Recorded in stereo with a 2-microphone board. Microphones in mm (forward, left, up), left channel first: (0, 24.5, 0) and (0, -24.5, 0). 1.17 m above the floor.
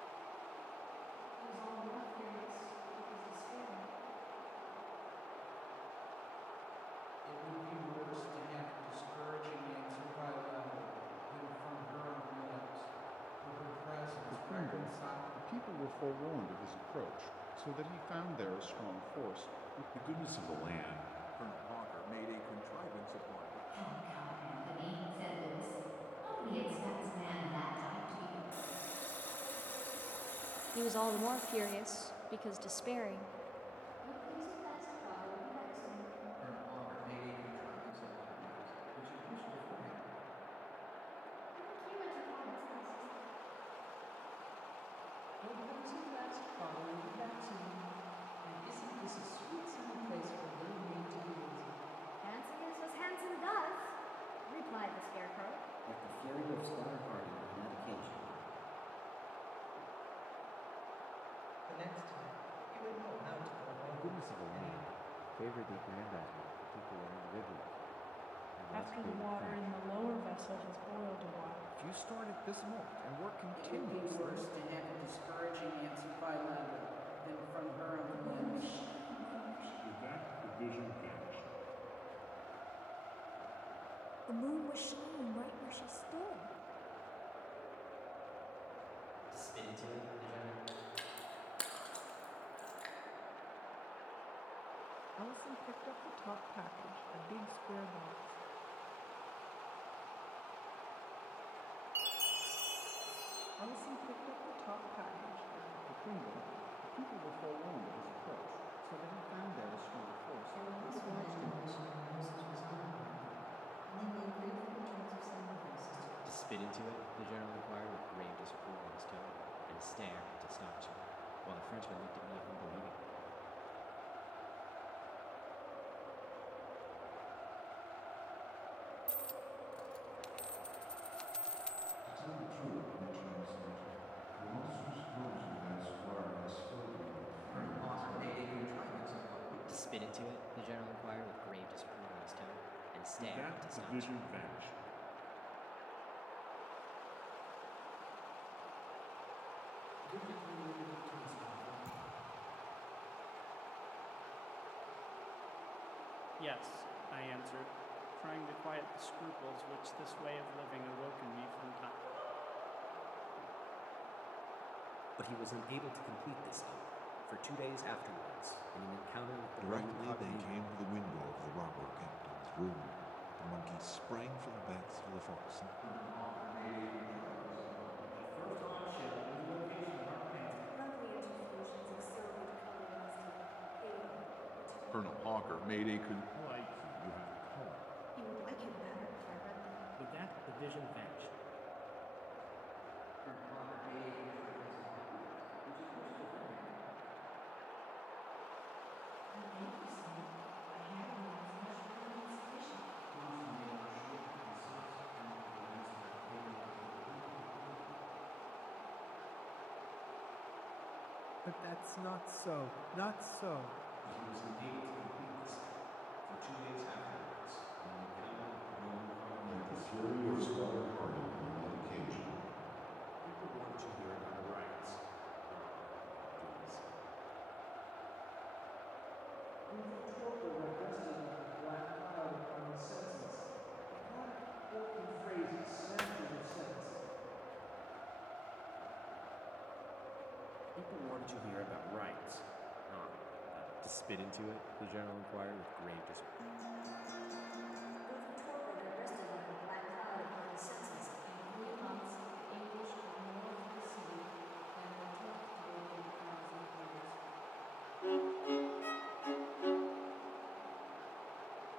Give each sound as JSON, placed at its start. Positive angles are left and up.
{"t": 1.4, "sound": "a woman speaking", "side_deg": -25, "distance_m": 8.5}
{"t": 7.2, "sound": "a woman speaking", "side_deg": 5, "distance_m": 5.5}
{"t": 14.2, "sound": "a man speaking", "side_deg": -20, "distance_m": 0.6}
{"t": 19.9, "sound": "a man speaking", "side_deg": 35, "distance_m": 1.2}
{"t": 21.4, "sound": "a man speaking", "side_deg": 65, "distance_m": 0.9}
{"t": 23.7, "sound": "a woman speaking", "side_deg": -30, "distance_m": 8.0}
{"t": 28.5, "sound": "a running tap", "side_deg": 45, "distance_m": 1.0}
{"t": 30.8, "sound": "a woman speaking", "side_deg": 10, "distance_m": 0.6}
{"t": 34.0, "sound": "a woman speaking", "side_deg": -80, "distance_m": 9.0}
{"t": 36.4, "sound": "a man speaking", "side_deg": -40, "distance_m": 8.5}
{"t": 41.5, "sound": "a woman speaking", "side_deg": 10, "distance_m": 9.5}
{"t": 45.4, "sound": "a woman speaking", "side_deg": -60, "distance_m": 5.0}
{"t": 52.2, "sound": "a woman speaking", "side_deg": 45, "distance_m": 1.3}
{"t": 55.9, "sound": "a man speaking", "side_deg": 40, "distance_m": 3.0}
{"t": 61.7, "sound": "a woman speaking", "side_deg": -30, "distance_m": 3.5}
{"t": 63.9, "sound": "a man speaking", "side_deg": 65, "distance_m": 0.6}
{"t": 68.7, "sound": "a woman speaking", "side_deg": -25, "distance_m": 1.4}
{"t": 71.7, "sound": "a man speaking", "side_deg": -30, "distance_m": 0.8}
{"t": 73.6, "sound": "a woman speaking", "side_deg": -70, "distance_m": 3.0}
{"t": 78.1, "sound": "a woman speaking", "side_deg": -50, "distance_m": 6.5}
{"t": 79.8, "sound": "a man speaking", "side_deg": 45, "distance_m": 2.5}
{"t": 84.3, "sound": "a woman speaking", "side_deg": 65, "distance_m": 0.8}
{"t": 89.3, "sound": "a man speaking", "side_deg": -10, "distance_m": 5.5}
{"t": 90.7, "sound": "chewing", "side_deg": 25, "distance_m": 2.0}
{"t": 95.2, "sound": "a woman speaking", "side_deg": 30, "distance_m": 0.7}
{"t": 102.0, "sound": "a chime", "side_deg": -65, "distance_m": 1.8}
{"t": 103.6, "sound": "a woman speaking", "side_deg": -45, "distance_m": 2.0}
{"t": 105.7, "sound": "a man speaking", "side_deg": -55, "distance_m": 1.1}
{"t": 110.5, "sound": "a woman speaking", "side_deg": 10, "distance_m": 6.0}
{"t": 116.2, "sound": "a man speaking", "side_deg": 20, "distance_m": 0.9}
{"t": 129.1, "sound": "a dropped coin", "side_deg": 15, "distance_m": 0.6}
{"t": 132.0, "sound": "a man speaking", "side_deg": -20, "distance_m": 7.5}
{"t": 137.5, "sound": "a man speaking", "side_deg": -75, "distance_m": 7.0}
{"t": 139.7, "sound": "a man speaking", "side_deg": -15, "distance_m": 1.1}
{"t": 143.2, "sound": "a man speaking", "side_deg": -45, "distance_m": 1.3}
{"t": 150.0, "sound": "a man speaking", "side_deg": -35, "distance_m": 3.5}
{"t": 151.8, "sound": "a thud", "side_deg": -80, "distance_m": 6.0}
{"t": 156.4, "sound": "a man speaking", "side_deg": 0, "distance_m": 0.9}
{"t": 162.0, "sound": "laughter", "side_deg": -60, "distance_m": 4.0}
{"t": 165.2, "sound": "a man speaking", "side_deg": 55, "distance_m": 0.8}
{"t": 169.6, "sound": "a man speaking", "side_deg": -10, "distance_m": 0.8}
{"t": 175.8, "sound": "a man speaking", "side_deg": 60, "distance_m": 9.5}
{"t": 178.1, "sound": "a man speaking", "side_deg": 55, "distance_m": 9.5}
{"t": 180.7, "sound": "a woman speaking", "side_deg": 60, "distance_m": 3.5}
{"t": 184.9, "sound": "a man speaking", "side_deg": 30, "distance_m": 0.7}
{"t": 186.3, "sound": "a man speaking", "side_deg": 60, "distance_m": 1.0}
{"t": 188.2, "sound": "a woman speaking", "side_deg": 20, "distance_m": 1.9}
{"t": 190.0, "sound": "a man speaking", "side_deg": -45, "distance_m": 1.1}
{"t": 193.2, "sound": "a man speaking", "side_deg": 60, "distance_m": 3.5}
{"t": 199.3, "sound": "a woman speaking", "side_deg": -25, "distance_m": 9.5}
{"t": 203.1, "sound": "a man speaking", "side_deg": -60, "distance_m": 7.5}
{"t": 211.4, "sound": "a man speaking", "side_deg": 50, "distance_m": 0.6}
{"t": 214.0, "sound": "a man speaking", "side_deg": -55, "distance_m": 8.5}
{"t": 219.5, "sound": "a man speaking", "side_deg": 20, "distance_m": 5.0}
{"t": 223.2, "sound": "a man speaking", "side_deg": -80, "distance_m": 4.5}
{"t": 229.7, "sound": "a woman speaking", "side_deg": 65, "distance_m": 3.0}
{"t": 236.0, "sound": "a door slam", "side_deg": 0, "distance_m": 0.9}
{"t": 240.8, "sound": "a man speaking", "side_deg": -45, "distance_m": 1.7}
{"t": 243.8, "sound": "a man speaking", "side_deg": -55, "distance_m": 0.6}
{"t": 246.4, "sound": "a guitar", "side_deg": 70, "distance_m": 2.5}
{"t": 248.1, "sound": "a woman speaking", "side_deg": 70, "distance_m": 5.0}
{"t": 251.2, "sound": "a woman speaking", "side_deg": -65, "distance_m": 6.5}
{"t": 258.0, "sound": "a violin", "side_deg": 50, "distance_m": 0.8}